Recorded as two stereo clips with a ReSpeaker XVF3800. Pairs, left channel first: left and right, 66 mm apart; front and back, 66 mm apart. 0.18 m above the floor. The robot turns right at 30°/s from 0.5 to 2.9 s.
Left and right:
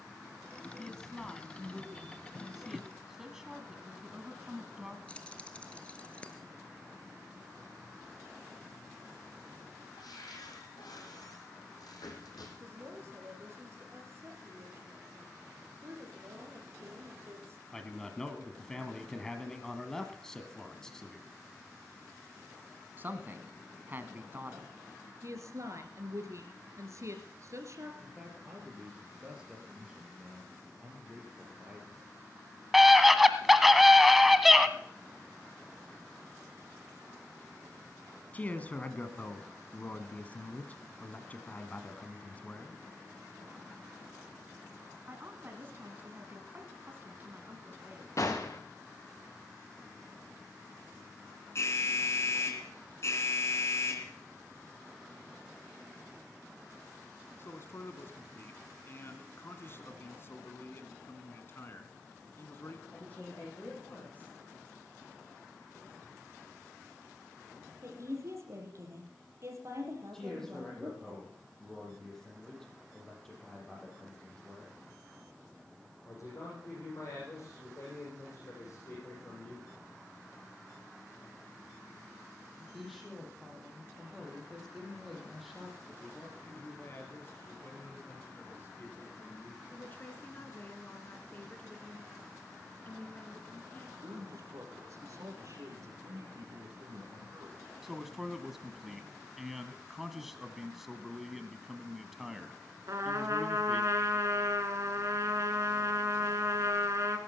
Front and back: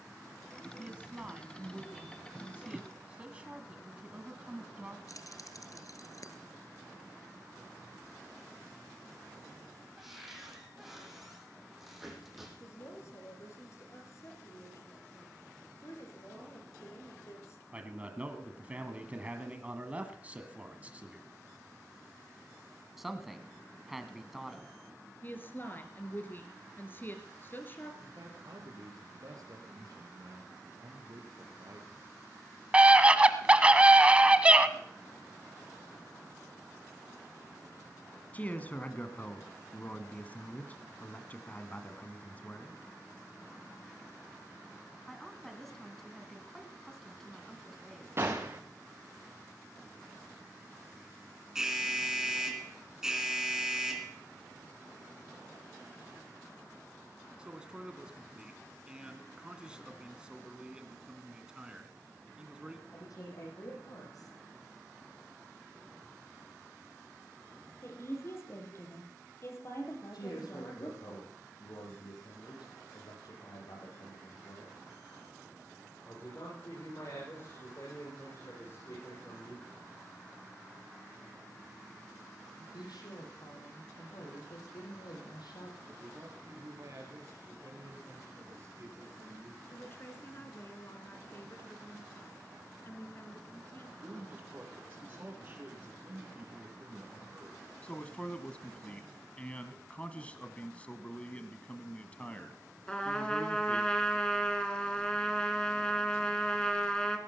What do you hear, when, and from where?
0.8 s a woman speaking: 145° left, 1.3 m; by 5.0 s 150° right, 1.3 m
5.1 s keys jangling: 20° left, 1.7 m
10.0 s a cupboard door: 95° left, 3.5 m
12.6 s a woman speaking: 40° right, 4.5 m
17.7 s a man speaking: 155° left, 1.3 m
23.0 s a man speaking: 95° right, 1.5 m
25.2 s a woman speaking: 55° right, 2.5 m
28.0 s a man speaking: 165° right, 2.5 m
32.7 s a scream: 170° right, 1.0 m
38.3 s a man speaking: 45° left, 1.4 m
45.1 s a woman speaking: 85° right, 1.8 m
48.2 s a gunshot: 130° left, 2.5 m
51.5 s an alarm: 100° left, 3 m
57.4 s a man speaking: 110° left, 1.9 m
62.9 s a woman speaking: 25° left, 7 m
67.8 s a woman speaking: 50° right, 5.5 m
70.1 s a man speaking: 10° left, 7.5 m
76.0 s a man speaking: 50° left, 9.5 m
82.6 s a woman speaking: straight ahead, 7 m
85.8 s a man speaking: 145° left, 4.5 m
89.7 s a woman speaking: 40° left, 2 m
94.0 s a man speaking: 120° right, 5 m
97.8 s a man speaking: 10° right, 1.0 m
102.9 s a trumpet: 75° right, 1.7 m